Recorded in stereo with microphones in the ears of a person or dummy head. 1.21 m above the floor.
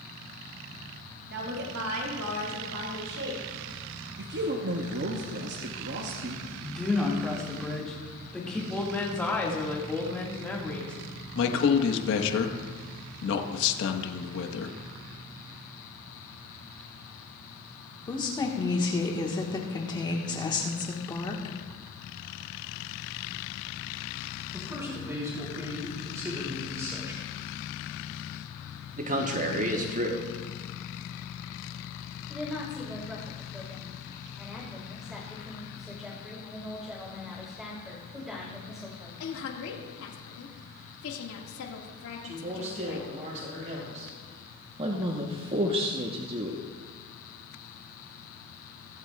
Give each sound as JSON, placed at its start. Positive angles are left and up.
{"t": 1.3, "sound": "a woman speaking", "side_deg": -60, "distance_m": 2.0}
{"t": 4.2, "sound": "a man speaking", "side_deg": -50, "distance_m": 0.9}
{"t": 6.6, "sound": "a woman speaking", "side_deg": 10, "distance_m": 2.0}
{"t": 8.7, "sound": "a woman speaking", "side_deg": 10, "distance_m": 1.8}
{"t": 11.3, "sound": "a man speaking", "side_deg": 70, "distance_m": 1.2}
{"t": 18.1, "sound": "a woman speaking", "side_deg": 20, "distance_m": 1.4}
{"t": 24.5, "sound": "a man speaking", "side_deg": -10, "distance_m": 3.5}
{"t": 29.0, "sound": "a man speaking", "side_deg": -35, "distance_m": 1.1}
{"t": 32.3, "sound": "a woman speaking", "side_deg": 0, "distance_m": 4.0}
{"t": 39.2, "sound": "a woman speaking", "side_deg": 75, "distance_m": 1.9}
{"t": 42.2, "sound": "a man speaking", "side_deg": -40, "distance_m": 5.0}
{"t": 44.8, "sound": "a man speaking", "side_deg": -30, "distance_m": 1.0}